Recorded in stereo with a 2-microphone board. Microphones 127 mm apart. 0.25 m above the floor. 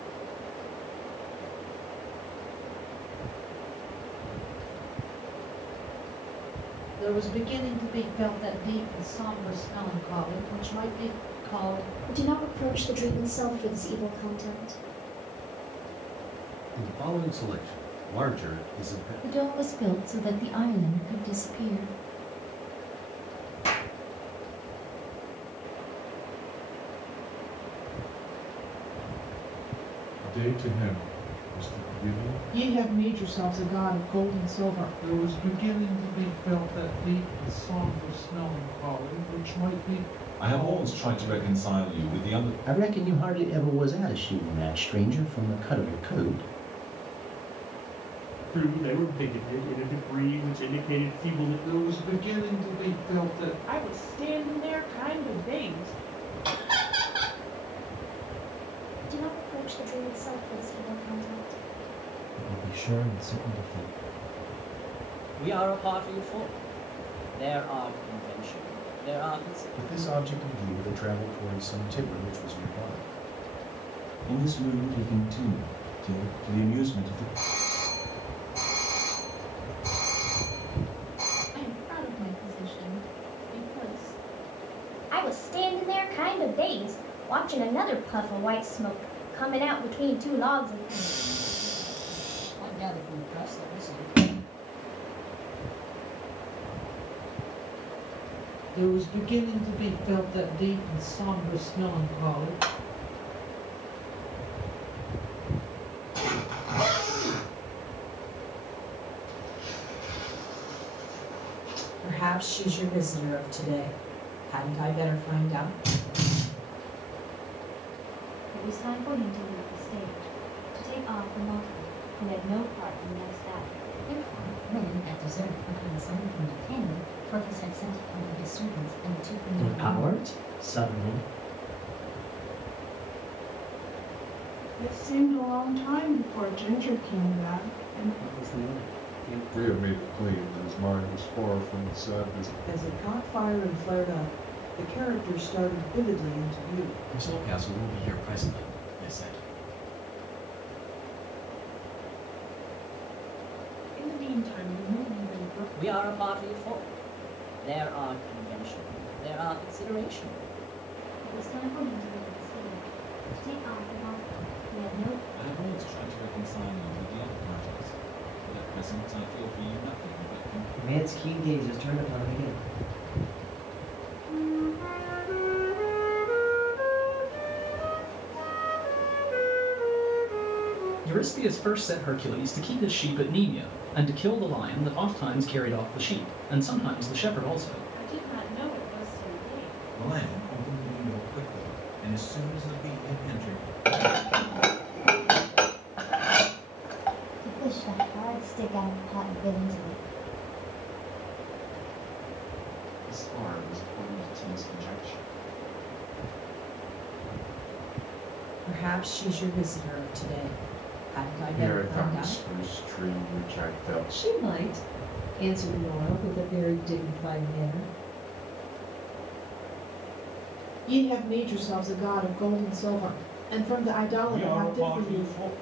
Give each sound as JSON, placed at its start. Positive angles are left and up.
{"t": 7.0, "sound": "a man speaking", "side_deg": 0, "distance_m": 1.5}
{"t": 12.1, "sound": "a woman speaking", "side_deg": 65, "distance_m": 2.0}
{"t": 16.8, "sound": "a man speaking", "side_deg": -25, "distance_m": 1.2}
{"t": 19.2, "sound": "a woman speaking", "side_deg": 20, "distance_m": 1.0}
{"t": 23.6, "sound": "a clap", "side_deg": 55, "distance_m": 1.7}
{"t": 30.2, "sound": "a man speaking", "side_deg": 40, "distance_m": 1.8}
{"t": 32.5, "sound": "a woman speaking", "side_deg": -25, "distance_m": 1.7}
{"t": 35.0, "sound": "a man speaking", "side_deg": 20, "distance_m": 1.3}
{"t": 40.4, "sound": "a man speaking", "side_deg": -20, "distance_m": 1.4}
{"t": 42.7, "sound": "a man speaking", "side_deg": -5, "distance_m": 1.0}
{"t": 48.5, "sound": "a man speaking", "side_deg": 35, "distance_m": 1.7}
{"t": 51.6, "sound": "a man speaking", "side_deg": 45, "distance_m": 3.0}
{"t": 53.7, "sound": "a woman speaking", "side_deg": -15, "distance_m": 1.1}
{"t": 56.4, "sound": "laughter", "side_deg": -40, "distance_m": 1.2}
{"t": 59.0, "sound": "a woman speaking", "side_deg": 20, "distance_m": 1.1}
{"t": 62.4, "sound": "a man speaking", "side_deg": -30, "distance_m": 1.8}
{"t": 65.4, "sound": "a man speaking", "side_deg": 5, "distance_m": 0.9}
{"t": 69.8, "sound": "a man speaking", "side_deg": 5, "distance_m": 1.0}
{"t": 74.3, "sound": "a man speaking", "side_deg": 30, "distance_m": 1.3}
{"t": 77.3, "sound": "a doorbell", "side_deg": 25, "distance_m": 1.7}
{"t": 81.5, "sound": "a woman speaking", "side_deg": 0, "distance_m": 1.5}
{"t": 85.1, "sound": "a woman speaking", "side_deg": 20, "distance_m": 1.2}
{"t": 90.9, "sound": "a cupboard door", "side_deg": 80, "distance_m": 1.5}
{"t": 92.6, "sound": "a man speaking", "side_deg": -25, "distance_m": 2.0}
{"t": 94.2, "sound": "a thud", "side_deg": -10, "distance_m": 1.3}
{"t": 98.8, "sound": "a man speaking", "side_deg": 65, "distance_m": 2.5}
{"t": 102.6, "sound": "a clap", "side_deg": -15, "distance_m": 1.3}
{"t": 106.1, "sound": "a zipper", "side_deg": 40, "distance_m": 1.8}
{"t": 112.0, "sound": "a woman speaking", "side_deg": 50, "distance_m": 2.5}
{"t": 115.8, "sound": "a drill", "side_deg": 45, "distance_m": 3.0}
{"t": 118.5, "sound": "a woman speaking", "side_deg": -35, "distance_m": 1.5}
{"t": 124.1, "sound": "a woman speaking", "side_deg": 20, "distance_m": 1.4}
{"t": 129.6, "sound": "a man speaking", "side_deg": 15, "distance_m": 1.7}
{"t": 134.8, "sound": "a woman speaking", "side_deg": 40, "distance_m": 1.7}
{"t": 138.2, "sound": "a man speaking", "side_deg": 30, "distance_m": 1.2}
{"t": 139.5, "sound": "a man speaking", "side_deg": 30, "distance_m": 1.2}
{"t": 142.7, "sound": "a woman speaking", "side_deg": 50, "distance_m": 2.5}
{"t": 147.1, "sound": "a man speaking", "side_deg": 10, "distance_m": 1.7}
{"t": 154.0, "sound": "a woman speaking", "side_deg": 5, "distance_m": 1.5}
{"t": 155.8, "sound": "a man speaking", "side_deg": 0, "distance_m": 1.0}
{"t": 161.2, "sound": "a woman speaking", "side_deg": 25, "distance_m": 1.8}
{"t": 165.3, "sound": "a man speaking", "side_deg": 65, "distance_m": 2.5}
{"t": 170.8, "sound": "a man speaking", "side_deg": -30, "distance_m": 1.1}
{"t": 174.3, "sound": "a flute", "side_deg": 10, "distance_m": 1.3}
{"t": 181.1, "sound": "a man speaking", "side_deg": 10, "distance_m": 1.1}
{"t": 187.9, "sound": "a woman speaking", "side_deg": 45, "distance_m": 2.5}
{"t": 189.9, "sound": "a man speaking", "side_deg": 25, "distance_m": 2.0}
{"t": 193.8, "sound": "dishes clattering", "side_deg": 15, "distance_m": 0.7}
{"t": 197.4, "sound": "a woman speaking", "side_deg": 35, "distance_m": 1.2}
{"t": 203.1, "sound": "a man speaking", "side_deg": 0, "distance_m": 1.5}
{"t": 208.7, "sound": "a woman speaking", "side_deg": -5, "distance_m": 1.3}
{"t": 211.6, "sound": "a man speaking", "side_deg": 50, "distance_m": 3.0}
{"t": 214.1, "sound": "a woman speaking", "side_deg": 35, "distance_m": 2.0}
{"t": 220.9, "sound": "a woman speaking", "side_deg": 50, "distance_m": 2.0}
{"t": 224.3, "sound": "a man speaking", "side_deg": -40, "distance_m": 1.4}